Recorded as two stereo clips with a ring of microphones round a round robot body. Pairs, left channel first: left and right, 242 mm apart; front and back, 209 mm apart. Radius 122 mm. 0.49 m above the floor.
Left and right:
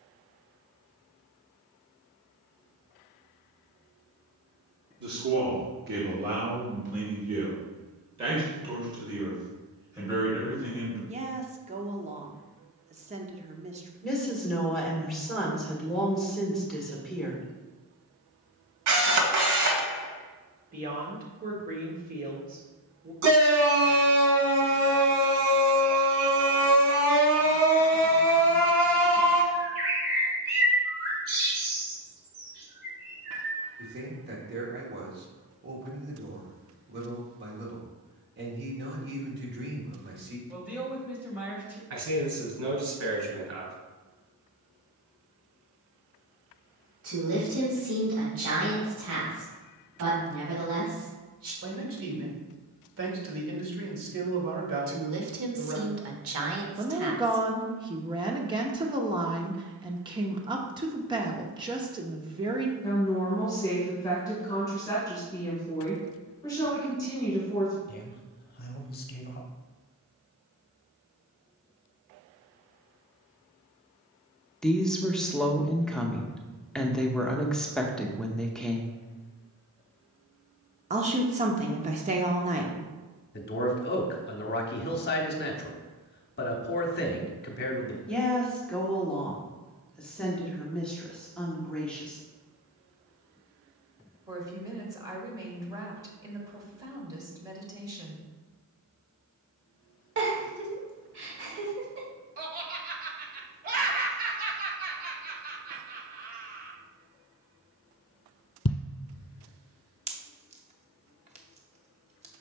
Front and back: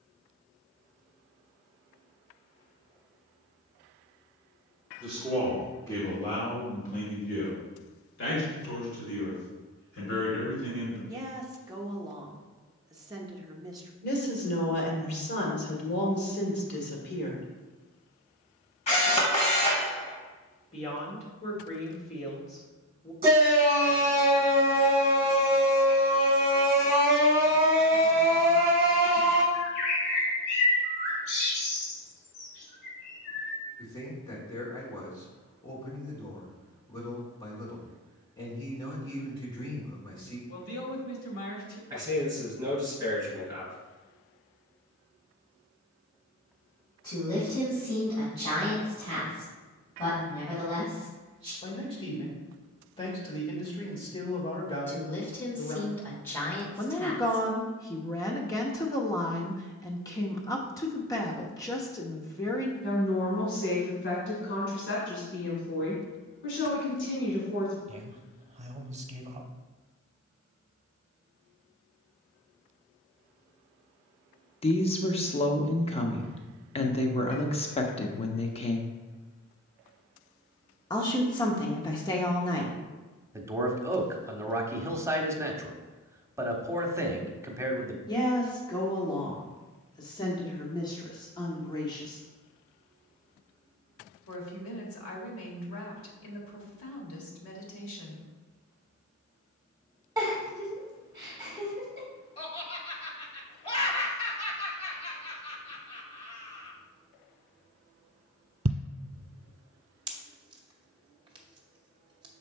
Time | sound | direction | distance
5.0 | a man speaking | 100° right | 1.3 m
11.1 | a woman speaking | 125° right | 0.9 m
14.0 | a woman speaking | straight ahead | 1.9 m
18.9 | a camera shutter | 65° right | 1.2 m
20.7 | a woman speaking | 50° right | 1.6 m
23.2 | a shout | 110° right | 2 m
29.5 | a bird | 40° right | 2.5 m
33.8 | a man speaking | 65° right | 1.7 m
40.5 | a man speaking | 5° right | 2 m
41.9 | a man speaking | 105° right | 3 m
47.0 | a woman speaking | 70° right | 2.5 m
51.6 | a man speaking | 65° right | 1.9 m
54.9 | a woman speaking | 80° right | 1.4 m
56.8 | a woman speaking | 50° right | 0.8 m
62.8 | a woman speaking | 15° left | 2 m
67.9 | a man speaking | 130° left | 1.1 m
74.6 | a woman speaking | 5° left | 0.7 m
80.9 | a woman speaking | 55° right | 0.8 m
83.3 | a man speaking | 110° left | 1.0 m
88.1 | a woman speaking | 10° left | 1.2 m
94.3 | a woman speaking | 15° right | 1.6 m
100.2 | a giggle | 110° right | 1.7 m
102.4 | laughter | 55° right | 1.2 m
108.7 | a thud | 130° left | 1.1 m
110.1 | a pop | 130° right | 0.9 m